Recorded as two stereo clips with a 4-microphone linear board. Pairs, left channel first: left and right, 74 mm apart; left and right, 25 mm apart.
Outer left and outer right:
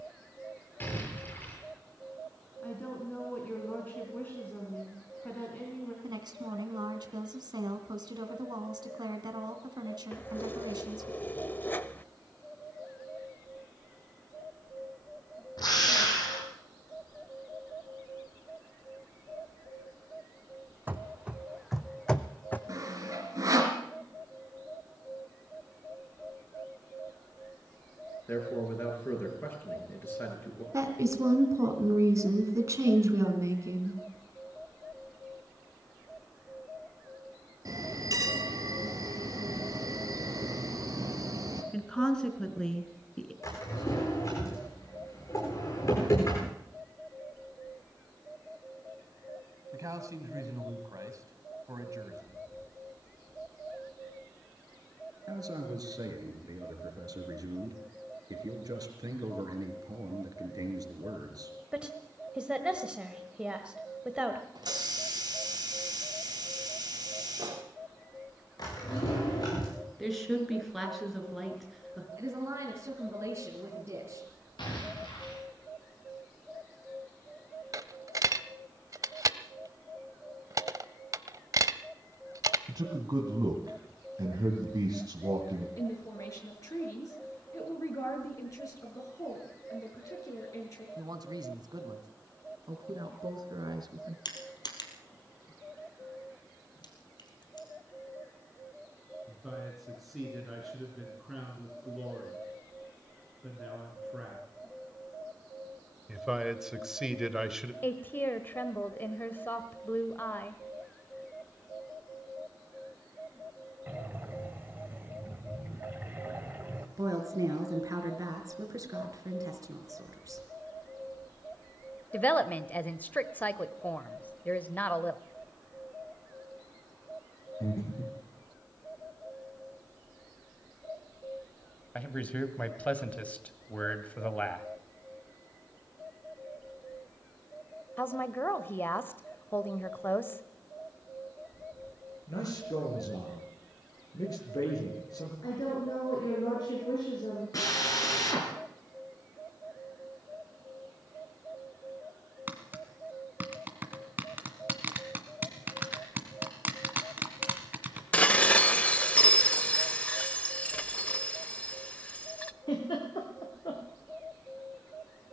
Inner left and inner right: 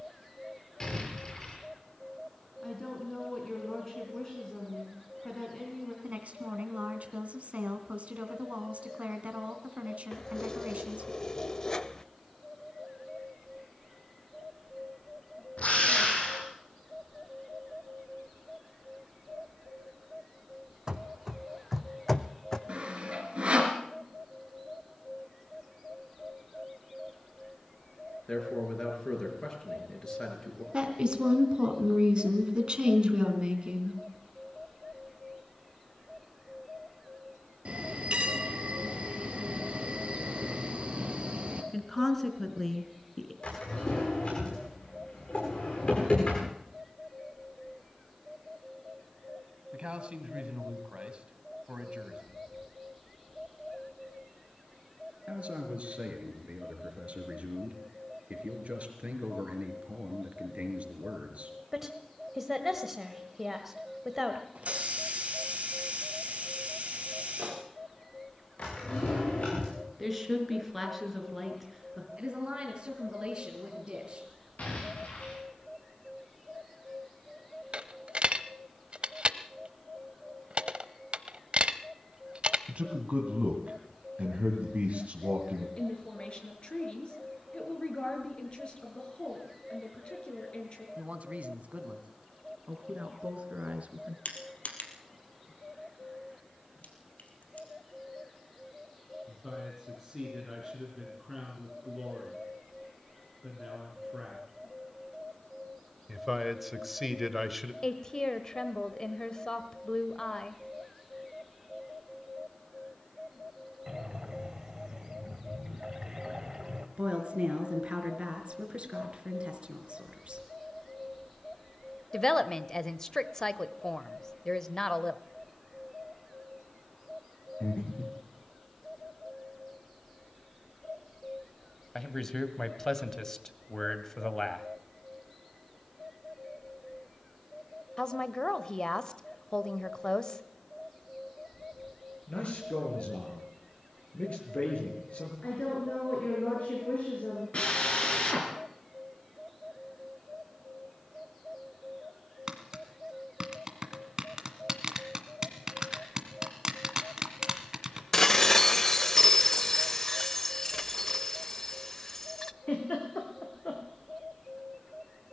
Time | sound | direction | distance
0.8 | an explosion | 30° left (ahead or behind) | 6 m
2.6 | a woman speaking | 25° left (ahead or behind) | 3.5 m
6.0 | a woman speaking | 65° right (ahead or behind) | 2.5 m
10.1 | keys jangling | 25° left (ahead or behind) | 0.6 m
15.6 | a drill | 60° left (ahead or behind) | 6 m
20.9 | running footsteps | 25° right (ahead or behind) | 1.2 m
22.7 | sawing | 45° right (ahead or behind) | 3 m
28.3 | a man speaking | 30° left (ahead or behind) | 5.5 m
30.7 | a woman speaking | 40° right (ahead or behind) | 3.5 m
37.6 | a bell | 50° right (ahead or behind) | 2.5 m
41.7 | a woman speaking | 10° left (ahead or behind) | 3 m
43.4 | a drawer | 45° left (ahead or behind) | 9 m
49.7 | a man speaking | 45° right (ahead or behind) | 2.5 m
55.3 | a man speaking | 55° right (ahead or behind) | 4.5 m
61.7 | a woman speaking | 15° right (ahead or behind) | 1.5 m
64.5 | a hiss | 65° right (ahead or behind) | 3.5 m
68.6 | a drawer | 60° left (ahead or behind) | 9.5 m
70.0 | a woman speaking | centre (ahead or behind) | 5 m
72.2 | a woman speaking | 35° right (ahead or behind) | 4 m
74.6 | an explosion | 85° left | 8.5 m
77.7 | a dropped coin | 50° right (ahead or behind) | 0.8 m
82.7 | a man speaking | 60° right (ahead or behind) | 2.5 m
85.8 | a woman speaking | 45° left (ahead or behind) | 6 m
91.0 | a man speaking | 65° right (ahead or behind) | 2.5 m
92.7 | a woman speaking | 65° right (ahead or behind) | 3 m
94.2 | crushing | 70° left (ahead or behind) | 3 m
99.3 | a man speaking | centre (ahead or behind) | 4 m
106.1 | a man speaking | 5° right (ahead or behind) | 1.3 m
107.8 | a woman speaking | 30° left (ahead or behind) | 1.0 m
113.9 | breathing | 25° right (ahead or behind) | 1.8 m
117.0 | a woman speaking | 50° right (ahead or behind) | 4 m
122.1 | a woman speaking | 20° left (ahead or behind) | 0.9 m
127.6 | breathing | 50° left (ahead or behind) | 3.5 m
131.9 | a man speaking | 20° left (ahead or behind) | 1.7 m
138.0 | a woman speaking | 30° left (ahead or behind) | 1.0 m
142.3 | a man speaking | 55° left (ahead or behind) | 6.5 m
145.4 | a woman speaking | 65° left (ahead or behind) | 6 m
147.5 | a drill | 50° left (ahead or behind) | 5 m
152.5 | tapping | 25° right (ahead or behind) | 1.8 m
158.1 | dishes clattering | 20° left (ahead or behind) | 0.6 m
162.7 | a giggle | 70° left (ahead or behind) | 4 m